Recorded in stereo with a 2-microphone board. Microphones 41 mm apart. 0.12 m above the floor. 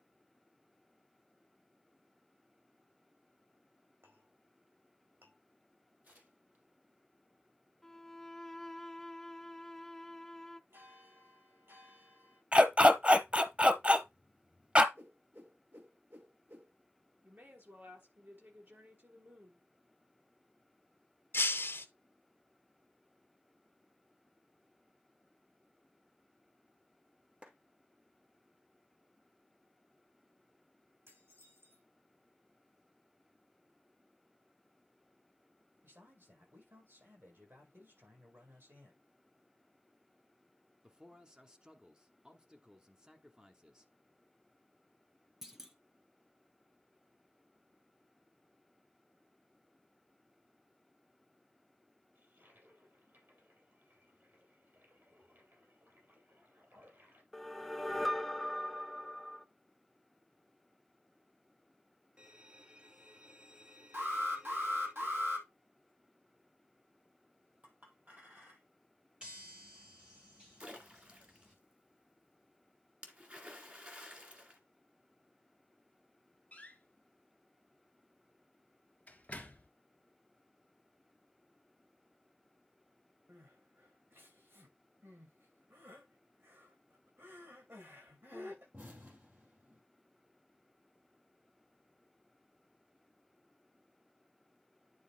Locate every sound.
4.0 s a clink: 75° right (ahead or behind), 4 m
6.0 s tearing paper: 50° right (ahead or behind), 4 m
7.8 s a violin: 10° left (ahead or behind), 0.5 m
10.7 s a bell: 65° right (ahead or behind), 6 m
12.5 s a dog barking: 30° right (ahead or behind), 0.8 m
14.9 s a whoosh: 55° right (ahead or behind), 1.1 m
17.2 s a woman speaking: 60° right (ahead or behind), 3 m
21.3 s breaking glass: 70° left (ahead or behind), 0.7 m
27.4 s a clap: 30° right (ahead or behind), 1.9 m
31.1 s dishes clattering: 75° right (ahead or behind), 6 m
35.8 s a man speaking: 75° right (ahead or behind), 5 m
40.8 s a man speaking: 20° right (ahead or behind), 1.1 m
45.4 s a clunk: 10° right (ahead or behind), 1.2 m
52.1 s a toilet flushing: 65° right (ahead or behind), 4 m
57.3 s a whoosh: 5° left (ahead or behind), 0.5 m
62.2 s a violin: 30° right (ahead or behind), 1.2 m
63.9 s an alarm: 60° right (ahead or behind), 3 m
67.6 s a clink: 40° right (ahead or behind), 2.5 m
69.2 s a chime: 25° right (ahead or behind), 3 m
70.6 s a splash: 30° right (ahead or behind), 1.9 m
76.5 s a door slam: 30° left (ahead or behind), 1.8 m
83.3 s crying: 80° right, 6 m
88.7 s an explosion: 50° right (ahead or behind), 4 m